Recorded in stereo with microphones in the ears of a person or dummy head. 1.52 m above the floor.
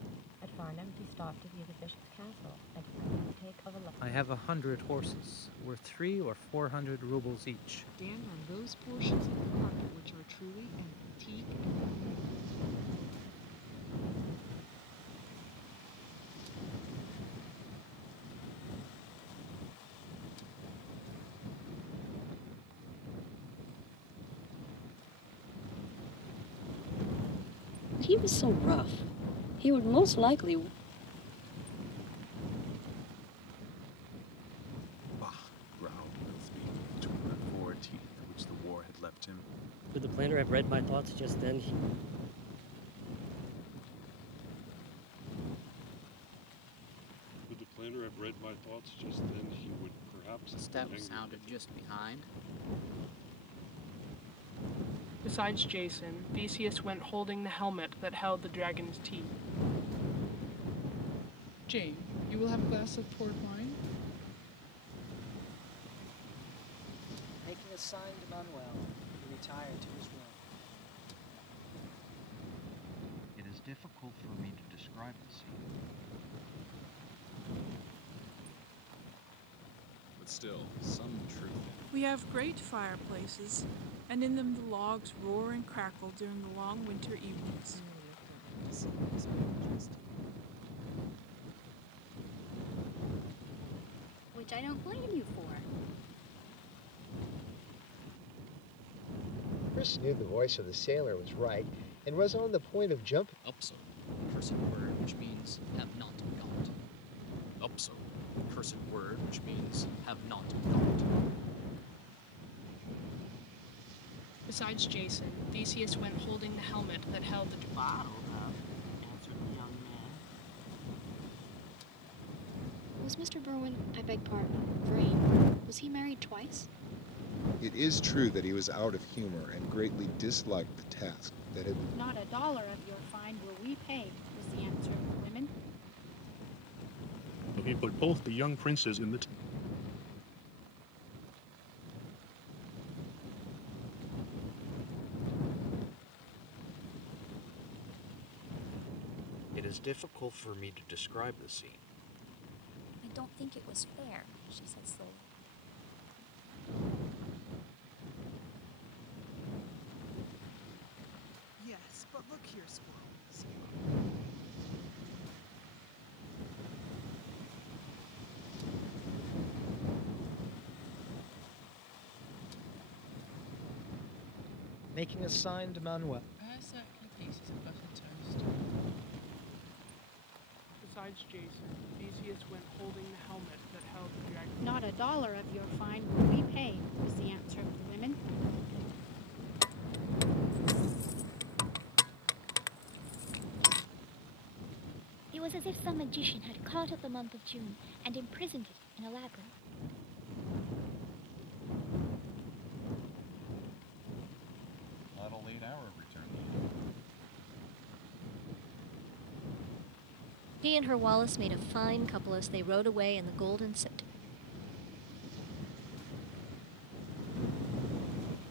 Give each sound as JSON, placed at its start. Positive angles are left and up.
{"t": 0.4, "sound": "a woman speaking", "side_deg": 10}
{"t": 4.0, "sound": "a man speaking", "side_deg": 45}
{"t": 8.0, "sound": "a woman speaking", "side_deg": 25}
{"t": 28.0, "sound": "a woman speaking", "side_deg": 30}
{"t": 35.2, "sound": "a man speaking", "side_deg": 65}
{"t": 39.9, "sound": "a man speaking", "side_deg": -40}
{"t": 47.5, "sound": "a man speaking", "side_deg": 35}
{"t": 50.5, "sound": "a man speaking", "side_deg": 60}
{"t": 55.2, "sound": "a woman speaking", "side_deg": -5}
{"t": 61.7, "sound": "a woman speaking", "side_deg": 55}
{"t": 67.4, "sound": "a man speaking", "side_deg": 15}
{"t": 73.4, "sound": "a man speaking", "side_deg": -5}
{"t": 80.2, "sound": "a man speaking", "side_deg": 55}
{"t": 81.9, "sound": "a woman speaking", "side_deg": -55}
{"t": 87.7, "sound": "a woman speaking", "side_deg": -65}
{"t": 94.3, "sound": "a woman speaking", "side_deg": 35}
{"t": 99.8, "sound": "a man speaking", "side_deg": 40}
{"t": 103.4, "sound": "a man speaking", "side_deg": 55}
{"t": 107.6, "sound": "a man speaking", "side_deg": 70}
{"t": 114.5, "sound": "a woman speaking", "side_deg": 60}
{"t": 117.8, "sound": "a woman speaking", "side_deg": 30}
{"t": 123.0, "sound": "a woman speaking", "side_deg": -40}
{"t": 127.6, "sound": "a man speaking", "side_deg": 15}
{"t": 131.9, "sound": "a woman speaking", "side_deg": 30}
{"t": 137.6, "sound": "a man speaking", "side_deg": 35}
{"t": 149.6, "sound": "a man speaking", "side_deg": 35}
{"t": 153.0, "sound": "a woman speaking", "side_deg": 70}
{"t": 161.6, "sound": "a woman speaking", "side_deg": 75}
{"t": 174.9, "sound": "a man speaking", "side_deg": 10}
{"t": 176.3, "sound": "a woman speaking", "side_deg": 55}
{"t": 180.8, "sound": "a woman speaking", "side_deg": 10}
{"t": 184.6, "sound": "a woman speaking", "side_deg": 40}
{"t": 189.6, "sound": "keys jangling", "side_deg": 15}
{"t": 195.3, "sound": "a woman speaking", "side_deg": -10}
{"t": 205.2, "sound": "a man speaking", "side_deg": 25}
{"t": 210.6, "sound": "a woman speaking", "side_deg": -70}